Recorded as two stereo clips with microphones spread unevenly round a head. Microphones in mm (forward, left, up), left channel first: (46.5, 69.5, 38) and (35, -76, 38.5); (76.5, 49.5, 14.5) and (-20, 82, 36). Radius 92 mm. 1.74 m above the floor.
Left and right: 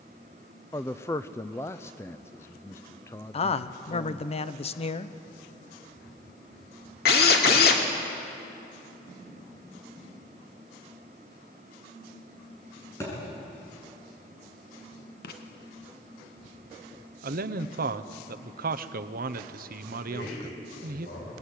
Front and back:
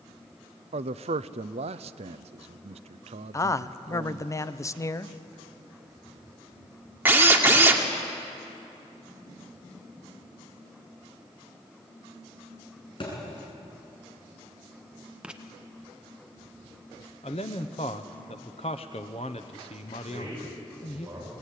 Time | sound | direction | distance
0.7 | a man speaking | 160° left | 0.5 m
3.3 | a man speaking | 40° left | 1.0 m
7.0 | a drill | 105° left | 2 m
13.0 | a thud | 15° left | 9 m
15.2 | writing | 85° left | 1.4 m
17.2 | a man speaking | 80° right | 0.9 m
20.1 | a man speaking | 100° left | 7.5 m